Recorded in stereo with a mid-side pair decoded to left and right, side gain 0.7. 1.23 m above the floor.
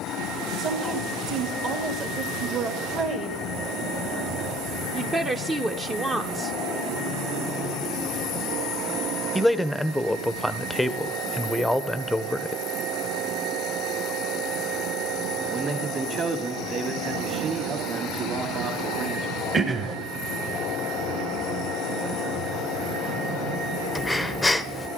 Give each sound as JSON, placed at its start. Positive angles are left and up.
{"t": 0.6, "sound": "a woman speaking", "azimuth_deg": -45, "distance_m": 2.5}
{"t": 4.9, "sound": "a woman speaking", "azimuth_deg": -20, "distance_m": 0.7}
{"t": 9.3, "sound": "a man speaking", "azimuth_deg": 0, "distance_m": 0.7}
{"t": 15.5, "sound": "a man speaking", "azimuth_deg": -35, "distance_m": 2.5}
{"t": 19.5, "sound": "throat clearing", "azimuth_deg": -25, "distance_m": 1.3}
{"t": 23.9, "sound": "breathing", "azimuth_deg": 5, "distance_m": 0.6}